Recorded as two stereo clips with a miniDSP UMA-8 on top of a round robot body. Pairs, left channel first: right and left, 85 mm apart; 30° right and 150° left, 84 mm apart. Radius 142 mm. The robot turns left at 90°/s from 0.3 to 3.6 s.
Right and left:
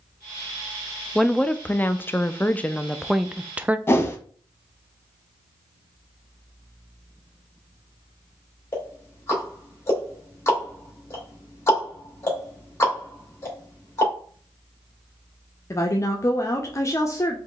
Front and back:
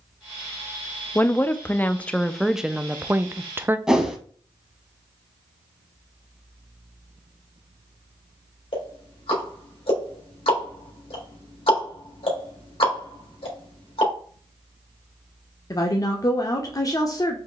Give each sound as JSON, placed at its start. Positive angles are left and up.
{"t": 1.1, "sound": "a woman speaking", "azimuth_deg": -5, "distance_m": 0.5}
{"t": 3.9, "sound": "a whoosh", "azimuth_deg": -130, "distance_m": 1.1}
{"t": 8.7, "sound": "ticking", "azimuth_deg": -30, "distance_m": 2.0}
{"t": 15.7, "sound": "a woman speaking", "azimuth_deg": -55, "distance_m": 0.9}